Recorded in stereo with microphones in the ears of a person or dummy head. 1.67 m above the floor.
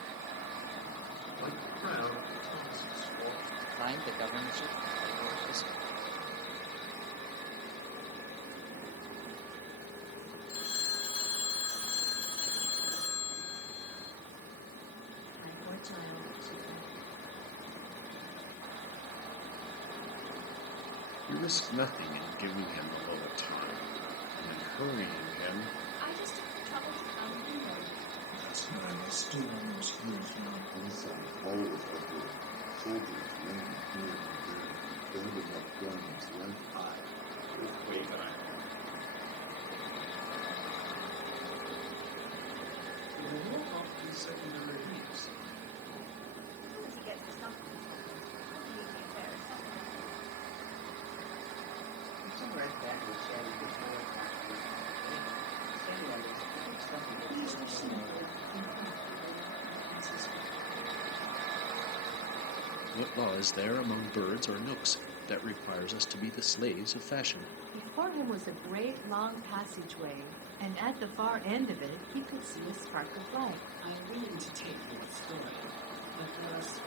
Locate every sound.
1.4 s a man speaking: 70° left (ahead or behind), 2.5 m
3.6 s a man speaking: 35° right (ahead or behind), 1.0 m
10.5 s a phone ringing: 30° left (ahead or behind), 2.5 m
15.4 s a woman speaking: 70° left (ahead or behind), 2.5 m
21.3 s a man speaking: 55° left (ahead or behind), 0.9 m
26.0 s a woman speaking: 80° right, 4 m
28.3 s a man speaking: 80° right, 7 m
30.7 s a man speaking: 25° right (ahead or behind), 3.5 m
36.7 s a man speaking: 80° right, 6 m
43.2 s a man speaking: 85° right, 4.5 m
46.6 s a woman speaking: 15° right (ahead or behind), 2.5 m
52.2 s a man speaking: 45° right (ahead or behind), 3 m
57.3 s a woman speaking: 75° right (ahead or behind), 3.5 m
62.9 s a man speaking: 55° left (ahead or behind), 0.7 m
67.7 s a woman speaking: 65° right (ahead or behind), 1.1 m
73.8 s a man speaking: 40° right (ahead or behind), 4 m